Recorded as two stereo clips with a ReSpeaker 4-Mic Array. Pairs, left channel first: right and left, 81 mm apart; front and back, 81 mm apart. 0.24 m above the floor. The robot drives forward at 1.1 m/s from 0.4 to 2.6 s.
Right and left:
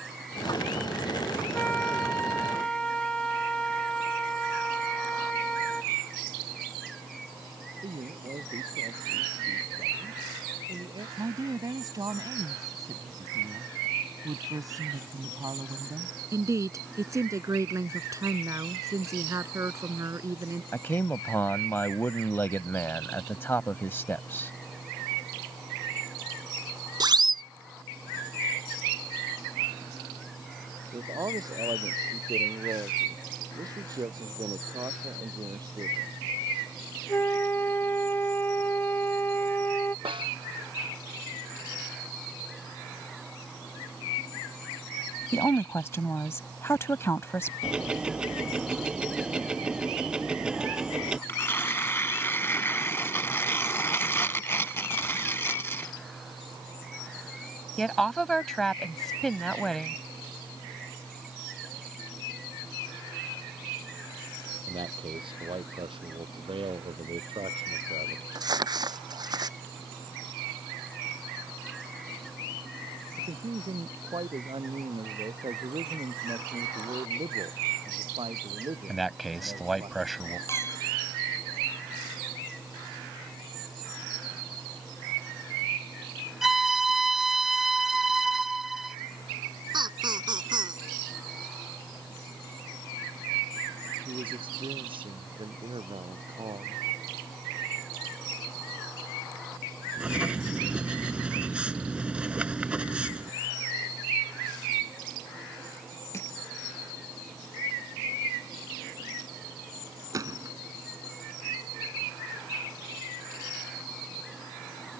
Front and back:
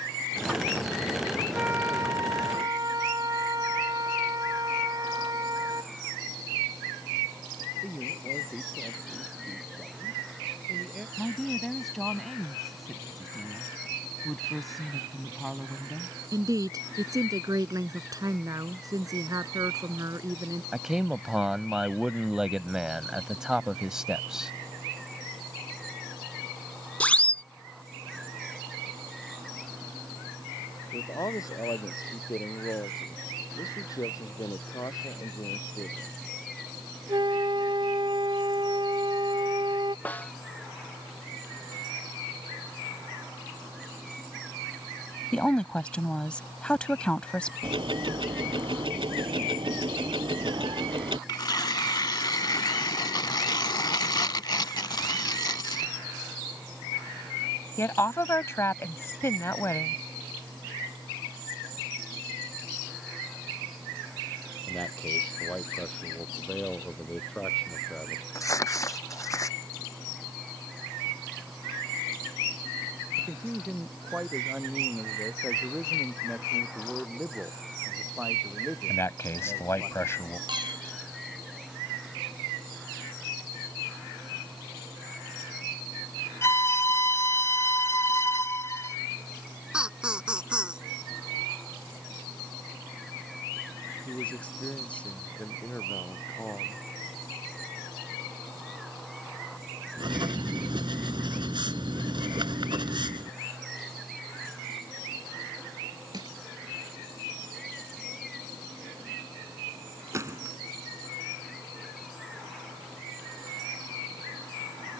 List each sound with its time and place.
1.5 s a flute: 145° right; by 5.9 s 165° right
7.8 s a man speaking: 95° left
11.2 s a woman speaking: 90° left
16.3 s a woman speaking: 140° left
20.7 s a man speaking: 105° right
27.0 s a siren: 70° left
30.9 s a man speaking: 45° left
37.1 s a flute: 155° right
40.0 s a snare drum: 70° left
45.3 s a woman speaking: 65° right
47.6 s ticking: 170° left
51.3 s tearing paper: 30° right
57.8 s a woman speaking: 10° right
64.7 s a man speaking: 80° left
68.3 s crumpling: 50° left
73.2 s a man speaking: 95° left
78.9 s a man speaking: straight ahead
80.5 s a clink: 150° right
86.4 s a violin: 5° left
89.7 s laughter: 100° left
94.0 s a man speaking: 75° left
100.0 s writing: 165° left
106.1 s crushing: 145° right
110.1 s a gunshot: 130° left